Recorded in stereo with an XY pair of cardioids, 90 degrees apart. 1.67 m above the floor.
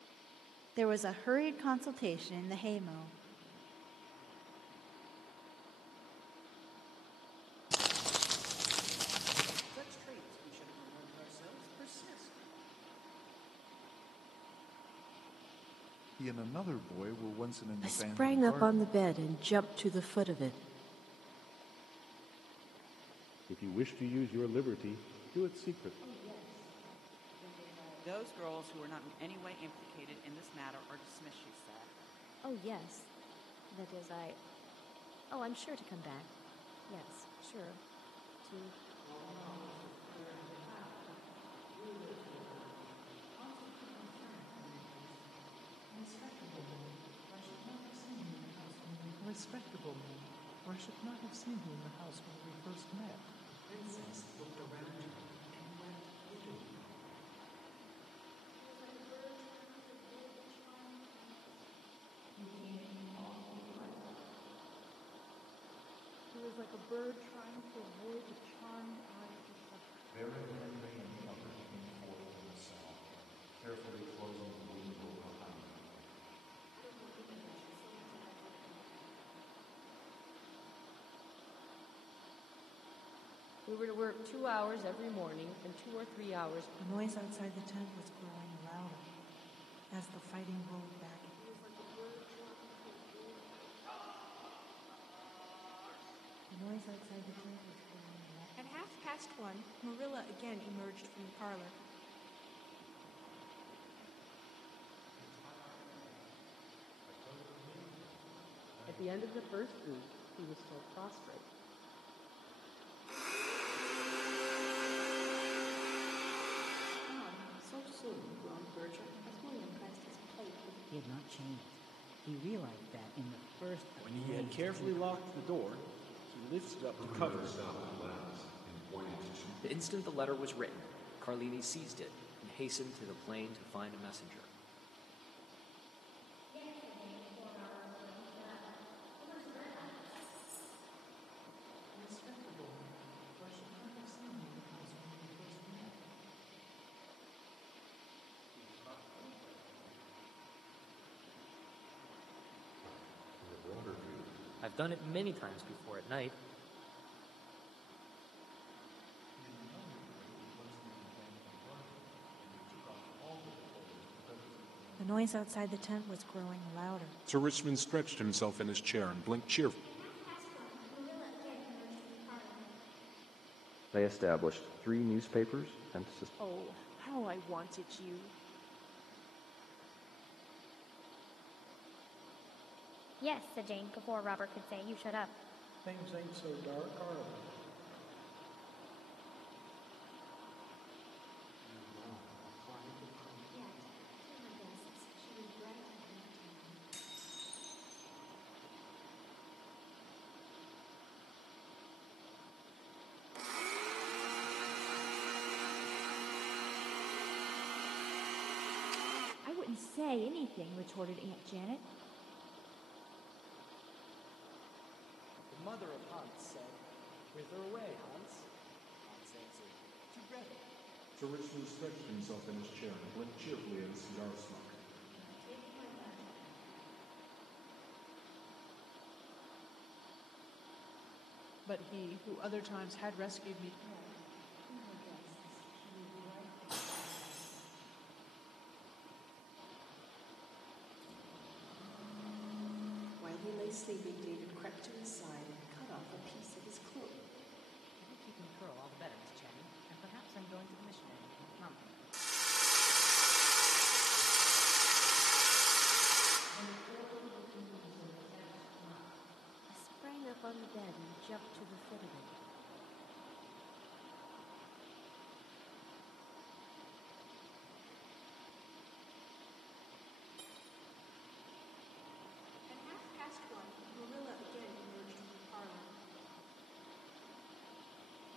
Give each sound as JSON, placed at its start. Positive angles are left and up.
{"t": 0.8, "sound": "a woman speaking", "azimuth_deg": -60, "distance_m": 0.6}
{"t": 7.7, "sound": "crumpling", "azimuth_deg": 10, "distance_m": 1.4}
{"t": 9.7, "sound": "a man speaking", "azimuth_deg": -65, "distance_m": 3.0}
{"t": 16.2, "sound": "a man speaking", "azimuth_deg": 15, "distance_m": 1.1}
{"t": 17.8, "sound": "a woman speaking", "azimuth_deg": -30, "distance_m": 0.5}
{"t": 23.5, "sound": "a man speaking", "azimuth_deg": 50, "distance_m": 0.7}
{"t": 26.0, "sound": "a woman speaking", "azimuth_deg": 30, "distance_m": 3.5}
{"t": 28.1, "sound": "a woman speaking", "azimuth_deg": -10, "distance_m": 1.1}
{"t": 32.4, "sound": "a woman speaking", "azimuth_deg": 45, "distance_m": 0.7}
{"t": 39.0, "sound": "a man speaking", "azimuth_deg": 55, "distance_m": 5.0}
{"t": 45.9, "sound": "a woman speaking", "azimuth_deg": 40, "distance_m": 10.0}
{"t": 49.2, "sound": "a woman speaking", "azimuth_deg": -10, "distance_m": 2.0}
{"t": 53.5, "sound": "a woman speaking", "azimuth_deg": -30, "distance_m": 7.0}
{"t": 58.6, "sound": "a woman speaking", "azimuth_deg": 65, "distance_m": 6.5}
{"t": 62.4, "sound": "a woman speaking", "azimuth_deg": 40, "distance_m": 8.0}
{"t": 66.3, "sound": "a woman speaking", "azimuth_deg": 0, "distance_m": 1.3}
{"t": 70.1, "sound": "a man speaking", "azimuth_deg": 40, "distance_m": 8.5}
{"t": 76.8, "sound": "a woman speaking", "azimuth_deg": 40, "distance_m": 7.0}
{"t": 83.7, "sound": "a woman speaking", "azimuth_deg": 60, "distance_m": 1.3}
{"t": 86.8, "sound": "a woman speaking", "azimuth_deg": -5, "distance_m": 2.5}
{"t": 91.4, "sound": "a woman speaking", "azimuth_deg": 40, "distance_m": 4.5}
{"t": 93.5, "sound": "singing", "azimuth_deg": 0, "distance_m": 4.5}
{"t": 96.5, "sound": "a woman speaking", "azimuth_deg": -55, "distance_m": 1.9}
{"t": 98.6, "sound": "a woman speaking", "azimuth_deg": -5, "distance_m": 1.9}
{"t": 105.2, "sound": "a man speaking", "azimuth_deg": -25, "distance_m": 8.0}
{"t": 107.1, "sound": "a man speaking", "azimuth_deg": -20, "distance_m": 8.5}
{"t": 108.9, "sound": "a woman speaking", "azimuth_deg": 55, "distance_m": 1.1}
{"t": 113.1, "sound": "a blender", "azimuth_deg": 20, "distance_m": 9.0}
{"t": 117.1, "sound": "a woman speaking", "azimuth_deg": 5, "distance_m": 4.5}
{"t": 120.9, "sound": "a man speaking", "azimuth_deg": -10, "distance_m": 1.1}
{"t": 124.0, "sound": "a man speaking", "azimuth_deg": -65, "distance_m": 1.5}
{"t": 127.0, "sound": "a man speaking", "azimuth_deg": -25, "distance_m": 7.5}
{"t": 129.6, "sound": "a man speaking", "azimuth_deg": 35, "distance_m": 1.6}
{"t": 136.5, "sound": "a woman speaking", "azimuth_deg": 65, "distance_m": 7.5}
{"t": 140.1, "sound": "keys jangling", "azimuth_deg": 5, "distance_m": 7.5}
{"t": 141.9, "sound": "a woman speaking", "azimuth_deg": 5, "distance_m": 6.5}
{"t": 148.6, "sound": "a man speaking", "azimuth_deg": -35, "distance_m": 4.5}
{"t": 152.8, "sound": "a man speaking", "azimuth_deg": -55, "distance_m": 5.0}
{"t": 154.6, "sound": "a man speaking", "azimuth_deg": -35, "distance_m": 1.0}
{"t": 159.4, "sound": "a man speaking", "azimuth_deg": -5, "distance_m": 8.5}
{"t": 165.0, "sound": "a woman speaking", "azimuth_deg": -35, "distance_m": 0.6}
{"t": 167.3, "sound": "a man speaking", "azimuth_deg": -35, "distance_m": 0.7}
{"t": 169.8, "sound": "a woman speaking", "azimuth_deg": 60, "distance_m": 8.5}
{"t": 173.9, "sound": "a man speaking", "azimuth_deg": 25, "distance_m": 0.5}
{"t": 176.4, "sound": "a woman speaking", "azimuth_deg": 0, "distance_m": 0.7}
{"t": 183.2, "sound": "a woman speaking", "azimuth_deg": 40, "distance_m": 0.8}
{"t": 185.8, "sound": "a man speaking", "azimuth_deg": -55, "distance_m": 3.0}
{"t": 191.6, "sound": "a man speaking", "azimuth_deg": 15, "distance_m": 5.0}
{"t": 193.5, "sound": "a woman speaking", "azimuth_deg": 5, "distance_m": 6.0}
{"t": 196.9, "sound": "dishes clattering", "azimuth_deg": 30, "distance_m": 7.0}
{"t": 203.3, "sound": "a blender", "azimuth_deg": -65, "distance_m": 0.9}
{"t": 209.4, "sound": "a woman speaking", "azimuth_deg": -30, "distance_m": 0.8}
{"t": 215.5, "sound": "a man speaking", "azimuth_deg": 40, "distance_m": 2.5}
{"t": 221.2, "sound": "a man speaking", "azimuth_deg": -50, "distance_m": 3.0}
{"t": 225.1, "sound": "a woman speaking", "azimuth_deg": 45, "distance_m": 7.0}
{"t": 231.7, "sound": "a woman speaking", "azimuth_deg": 45, "distance_m": 1.4}
{"t": 233.8, "sound": "a woman speaking", "azimuth_deg": -50, "distance_m": 3.5}
{"t": 236.7, "sound": "breaking glass", "azimuth_deg": 25, "distance_m": 6.5}
{"t": 241.0, "sound": "a microwave", "azimuth_deg": 5, "distance_m": 7.0}
{"t": 243.2, "sound": "a woman speaking", "azimuth_deg": -25, "distance_m": 5.0}
{"t": 248.0, "sound": "a man speaking", "azimuth_deg": 45, "distance_m": 2.0}
{"t": 252.1, "sound": "a drill", "azimuth_deg": -35, "distance_m": 3.5}
{"t": 256.5, "sound": "a woman speaking", "azimuth_deg": 70, "distance_m": 8.0}
{"t": 259.7, "sound": "a woman speaking", "azimuth_deg": 40, "distance_m": 1.6}
{"t": 270.4, "sound": "cutlery clinking", "azimuth_deg": -60, "distance_m": 4.5}
{"t": 272.7, "sound": "a woman speaking", "azimuth_deg": -30, "distance_m": 5.0}